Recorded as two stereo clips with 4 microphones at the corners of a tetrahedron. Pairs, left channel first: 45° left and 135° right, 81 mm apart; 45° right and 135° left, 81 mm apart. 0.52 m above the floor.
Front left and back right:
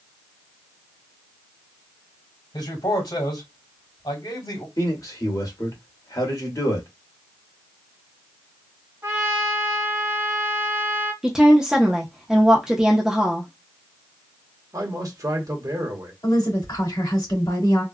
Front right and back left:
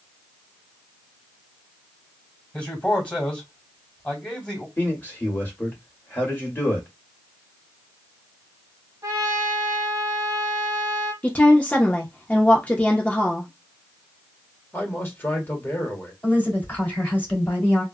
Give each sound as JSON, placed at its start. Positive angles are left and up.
{"t": 2.5, "sound": "a man speaking", "azimuth_deg": 25, "distance_m": 2.0}
{"t": 4.8, "sound": "a man speaking", "azimuth_deg": 15, "distance_m": 1.9}
{"t": 9.0, "sound": "a trumpet", "azimuth_deg": 170, "distance_m": 1.3}
{"t": 11.2, "sound": "a woman speaking", "azimuth_deg": -65, "distance_m": 0.7}
{"t": 14.7, "sound": "a man speaking", "azimuth_deg": -105, "distance_m": 1.1}
{"t": 16.2, "sound": "a woman speaking", "azimuth_deg": 15, "distance_m": 2.5}